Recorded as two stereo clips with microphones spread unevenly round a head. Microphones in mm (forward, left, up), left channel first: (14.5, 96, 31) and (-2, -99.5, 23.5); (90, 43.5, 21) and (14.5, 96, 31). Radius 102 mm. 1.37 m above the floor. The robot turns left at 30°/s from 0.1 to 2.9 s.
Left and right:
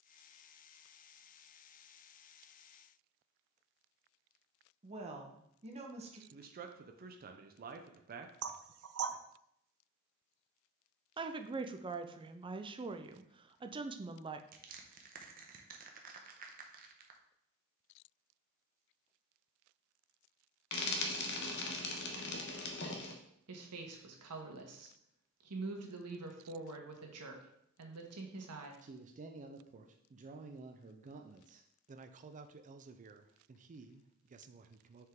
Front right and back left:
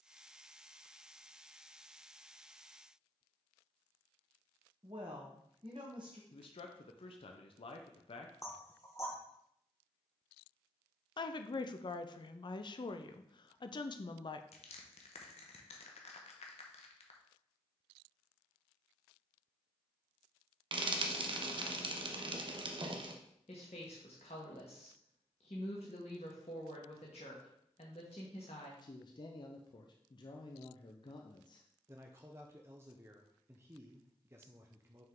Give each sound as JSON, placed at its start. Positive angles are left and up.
{"t": 4.8, "sound": "a woman speaking", "azimuth_deg": -155, "distance_m": 1.2}
{"t": 6.3, "sound": "a man speaking", "azimuth_deg": -55, "distance_m": 0.6}
{"t": 8.4, "sound": "knocking", "azimuth_deg": -115, "distance_m": 0.5}
{"t": 11.2, "sound": "a woman speaking", "azimuth_deg": -35, "distance_m": 0.6}
{"t": 14.5, "sound": "crushing", "azimuth_deg": -45, "distance_m": 0.8}
{"t": 20.7, "sound": "frying", "azimuth_deg": 120, "distance_m": 0.9}
{"t": 23.5, "sound": "a woman speaking", "azimuth_deg": -85, "distance_m": 1.3}
{"t": 28.8, "sound": "a man speaking", "azimuth_deg": -50, "distance_m": 0.6}
{"t": 31.9, "sound": "a man speaking", "azimuth_deg": -145, "distance_m": 0.5}